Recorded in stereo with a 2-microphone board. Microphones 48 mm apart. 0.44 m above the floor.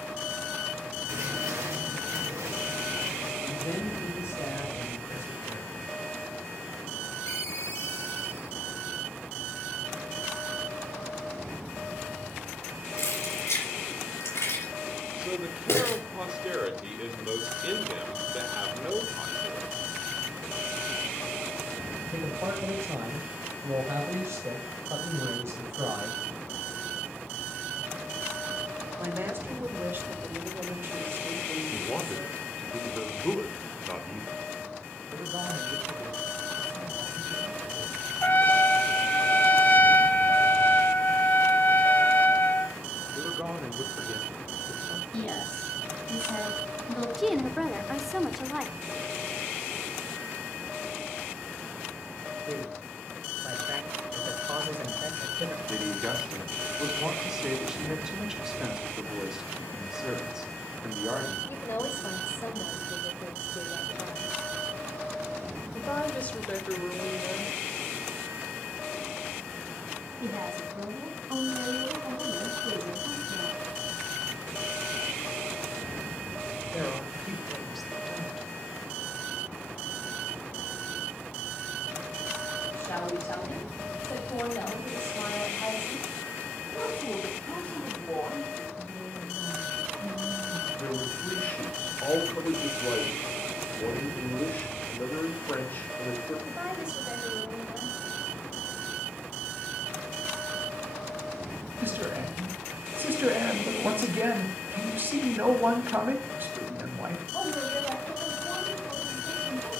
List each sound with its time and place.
1.1 s footsteps: 60° right (ahead or behind), 3 m; by 3.3 s 70° right (ahead or behind), 4 m
3.4 s a man speaking: 70° left (ahead or behind), 5 m
7.3 s a ringtone: 80° left, 4.5 m
13.0 s keys jangling: 65° left (ahead or behind), 6 m
15.2 s a man speaking: 20° right (ahead or behind), 1.4 m
22.1 s a man speaking: 60° right (ahead or behind), 1.9 m
29.0 s a woman speaking: 50° right (ahead or behind), 2 m
31.7 s a man speaking: 10° left (ahead or behind), 1.4 m
35.1 s a man speaking: 65° right (ahead or behind), 2.5 m
38.2 s a trumpet: 40° left (ahead or behind), 0.7 m
43.1 s a man speaking: 20° right (ahead or behind), 0.8 m
45.1 s a woman speaking: 15° left (ahead or behind), 7.5 m
47.2 s a woman speaking: centre (ahead or behind), 1.0 m
52.5 s a man speaking: 45° right (ahead or behind), 2.0 m
55.7 s a man speaking: 15° right (ahead or behind), 3 m
61.5 s a woman speaking: 55° left (ahead or behind), 1.8 m
65.7 s a woman speaking: 30° left (ahead or behind), 1.4 m
70.2 s a woman speaking: 55° right (ahead or behind), 3 m
76.7 s a woman speaking: centre (ahead or behind), 2 m
82.8 s a woman speaking: 60° left (ahead or behind), 3 m
86.7 s a woman speaking: 30° left (ahead or behind), 5 m
88.8 s a woman speaking: 35° left (ahead or behind), 9 m
90.8 s a man speaking: 40° left (ahead or behind), 1.9 m
96.5 s a woman speaking: 20° right (ahead or behind), 2.5 m
101.8 s a man speaking: 45° right (ahead or behind), 3 m
107.3 s a woman speaking: 35° left (ahead or behind), 3 m